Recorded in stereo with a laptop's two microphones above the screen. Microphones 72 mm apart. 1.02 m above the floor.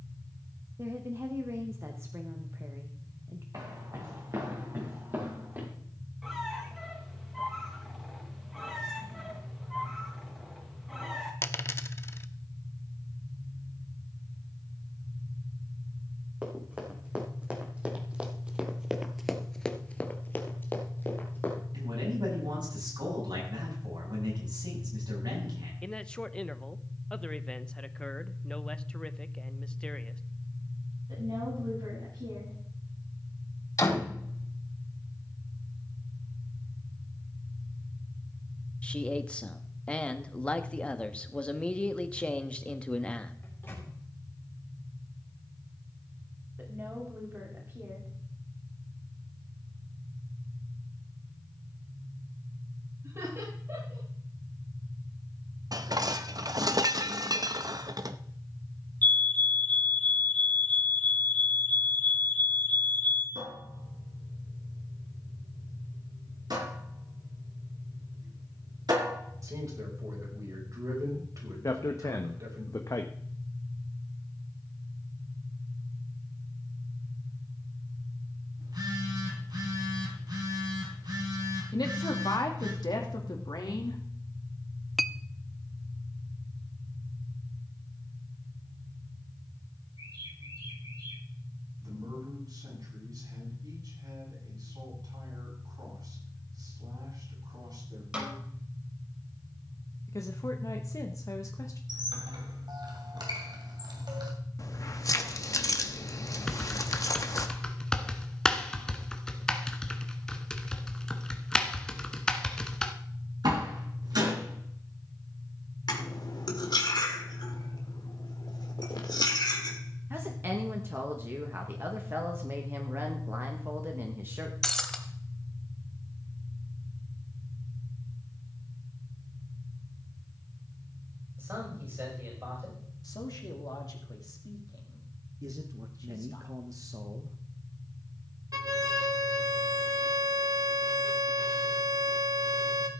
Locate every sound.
0.8 s a woman speaking: 40° right (ahead or behind), 0.9 m
3.5 s footsteps: 55° right (ahead or behind), 5 m; by 5.7 s 25° right (ahead or behind), 6 m
6.2 s a squeak: 5° right (ahead or behind), 4 m
11.4 s a dropped coin: 35° left (ahead or behind), 0.6 m
16.4 s running footsteps: 20° right (ahead or behind), 4 m; by 21.6 s 25° left (ahead or behind), 2.5 m
21.7 s a man speaking: 90° right, 6.5 m
25.8 s a man speaking: 15° left (ahead or behind), 0.8 m
31.1 s a woman speaking: 85° right, 8 m
33.8 s a door slam: 55° left (ahead or behind), 5 m
38.8 s a man speaking: 15° left (ahead or behind), 1.3 m
43.4 s a microwave: 30° left (ahead or behind), 3 m
46.6 s a woman speaking: 35° right (ahead or behind), 3 m
53.0 s laughter: 45° right (ahead or behind), 7 m
55.7 s dishes clattering: 65° right (ahead or behind), 0.6 m
59.0 s a fire alarm: 20° left (ahead or behind), 1.3 m
63.4 s a cupboard door: 75° right (ahead or behind), 5.5 m
69.4 s a man speaking: 50° right (ahead or behind), 6 m
71.6 s a man speaking: 50° left (ahead or behind), 1.0 m
78.6 s a phone buzzing: 70° right (ahead or behind), 4.5 m
81.7 s a woman speaking: 70° left (ahead or behind), 2.5 m
85.0 s a clink: centre (ahead or behind), 0.5 m
90.0 s a bird: 70° right (ahead or behind), 6.5 m
91.8 s a man speaking: 65° right (ahead or behind), 9 m
98.1 s a snare drum: 15° right (ahead or behind), 5.5 m
100.1 s a woman speaking: 45° left (ahead or behind), 0.9 m
101.9 s a squeak: 85° right, 2.5 m
104.6 s keys jangling: 50° left (ahead or behind), 0.9 m
106.5 s typing on a keyboard: 10° left (ahead or behind), 1.7 m
113.4 s a door slam: 75° right (ahead or behind), 8 m
115.9 s cutlery clinking: 75° left (ahead or behind), 1.7 m
120.1 s a woman speaking: 35° right (ahead or behind), 1.3 m
124.6 s breaking glass: 5° left (ahead or behind), 1.0 m
131.4 s a man speaking: 30° right (ahead or behind), 6.5 m
133.0 s a man speaking: 60° left (ahead or behind), 2.5 m
135.4 s a man speaking: 50° right (ahead or behind), 1.0 m
138.5 s a violin: 55° right (ahead or behind), 1.1 m